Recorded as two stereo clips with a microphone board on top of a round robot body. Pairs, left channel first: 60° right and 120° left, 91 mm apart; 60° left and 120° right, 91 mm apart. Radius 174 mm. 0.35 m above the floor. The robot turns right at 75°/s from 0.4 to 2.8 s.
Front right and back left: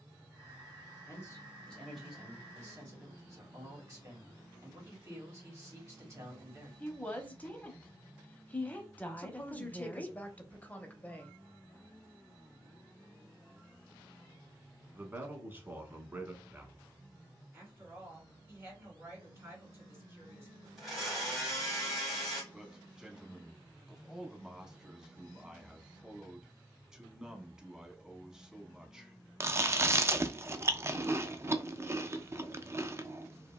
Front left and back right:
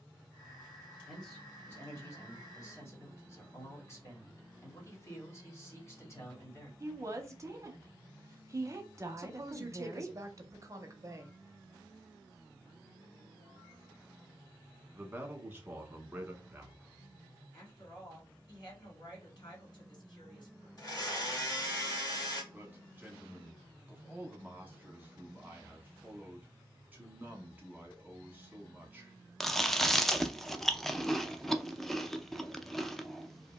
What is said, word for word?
Hence, his energies and his sensibilities are all expended, and what he feels he seeks to tell in verity. He was dead. He had died Suppose at the you very... take us back to Peconic Bay. The battle was fought on Braddock Down. After all, he had no right or title to this curious... But, gentlemen, of all the masters whom I have followed, to none do I owe so much.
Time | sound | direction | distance
1.1 | a man speaking | 40° right | 1.6 m
6.8 | a woman speaking | 120° right | 1.0 m
9.2 | a woman speaking | 120° right | 0.9 m
14.9 | a man speaking | 175° left | 1.1 m
17.5 | a woman speaking | 70° left | 2 m
20.8 | a blender | 35° left | 2.0 m
22.5 | a man speaking | 165° right | 1.3 m
29.4 | chewing | 145° left | 0.6 m